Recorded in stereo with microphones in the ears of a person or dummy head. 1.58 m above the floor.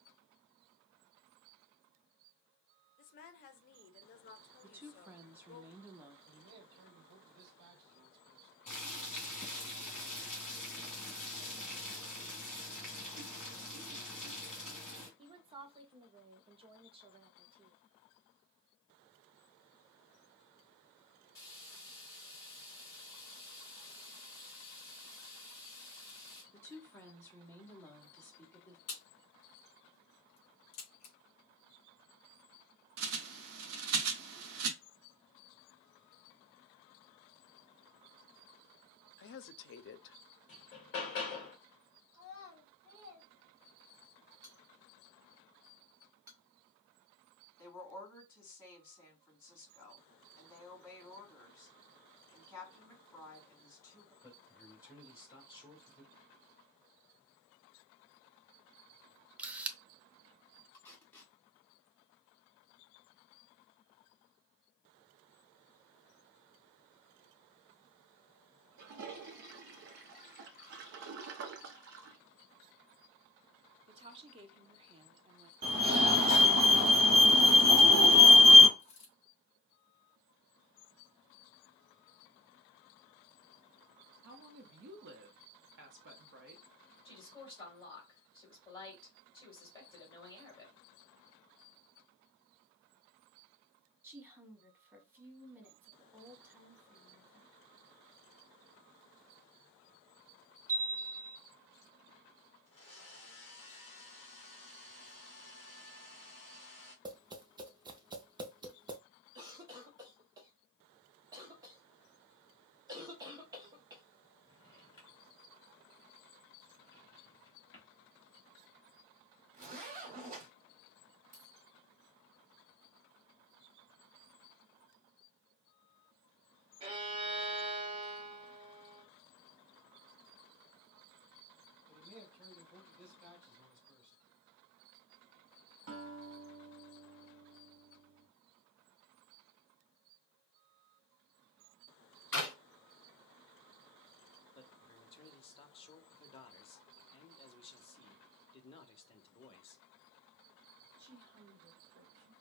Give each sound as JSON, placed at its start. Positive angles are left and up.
{"t": 3.0, "sound": "a woman speaking", "side_deg": 45, "distance_m": 0.7}
{"t": 4.6, "sound": "a woman speaking", "side_deg": -10, "distance_m": 0.5}
{"t": 6.2, "sound": "a man speaking", "side_deg": -55, "distance_m": 1.4}
{"t": 8.7, "sound": "boiling", "side_deg": 5, "distance_m": 1.9}
{"t": 15.2, "sound": "a woman speaking", "side_deg": -25, "distance_m": 0.6}
{"t": 21.4, "sound": "frying", "side_deg": 20, "distance_m": 1.7}
{"t": 26.5, "sound": "a woman speaking", "side_deg": 15, "distance_m": 1.3}
{"t": 28.9, "sound": "a crack", "side_deg": 45, "distance_m": 2.5}
{"t": 33.0, "sound": "a bird", "side_deg": -80, "distance_m": 0.8}
{"t": 39.2, "sound": "a woman speaking", "side_deg": 60, "distance_m": 0.5}
{"t": 40.5, "sound": "hammering", "side_deg": 35, "distance_m": 1.2}
{"t": 42.1, "sound": "a child speaking", "side_deg": 15, "distance_m": 2.5}
{"t": 44.4, "sound": "a bell", "side_deg": -15, "distance_m": 0.9}
{"t": 47.6, "sound": "a woman speaking", "side_deg": 20, "distance_m": 3.0}
{"t": 54.2, "sound": "a man speaking", "side_deg": 20, "distance_m": 2.0}
{"t": 59.4, "sound": "a camera shutter", "side_deg": -5, "distance_m": 0.6}
{"t": 60.7, "sound": "tape being pulled", "side_deg": 10, "distance_m": 1.5}
{"t": 68.8, "sound": "a toilet flushing", "side_deg": -60, "distance_m": 0.7}
{"t": 73.9, "sound": "a woman speaking", "side_deg": -30, "distance_m": 0.7}
{"t": 75.6, "sound": "a fire alarm", "side_deg": -45, "distance_m": 0.8}
{"t": 78.8, "sound": "a dropped coin", "side_deg": 35, "distance_m": 3.0}
{"t": 84.2, "sound": "a woman speaking", "side_deg": -55, "distance_m": 0.9}
{"t": 87.0, "sound": "a woman speaking", "side_deg": 25, "distance_m": 2.5}
{"t": 94.0, "sound": "a woman speaking", "side_deg": -10, "distance_m": 1.1}
{"t": 100.7, "sound": "a chime", "side_deg": -40, "distance_m": 0.9}
{"t": 102.7, "sound": "a blender", "side_deg": 30, "distance_m": 1.8}
{"t": 107.0, "sound": "tapping", "side_deg": -20, "distance_m": 0.6}
{"t": 109.3, "sound": "a cough", "side_deg": -20, "distance_m": 0.9}
{"t": 114.4, "sound": "a drawer", "side_deg": 20, "distance_m": 1.0}
{"t": 119.5, "sound": "a zipper", "side_deg": -45, "distance_m": 1.7}
{"t": 121.3, "sound": "a dropped coin", "side_deg": -50, "distance_m": 2.0}
{"t": 126.8, "sound": "a violin", "side_deg": -30, "distance_m": 1.3}
{"t": 131.9, "sound": "a man speaking", "side_deg": 5, "distance_m": 1.9}
{"t": 135.9, "sound": "a guitar", "side_deg": -70, "distance_m": 1.8}
{"t": 142.3, "sound": "a clap", "side_deg": 15, "distance_m": 2.5}
{"t": 144.6, "sound": "a man speaking", "side_deg": 25, "distance_m": 0.8}
{"t": 151.0, "sound": "a woman speaking", "side_deg": -80, "distance_m": 1.2}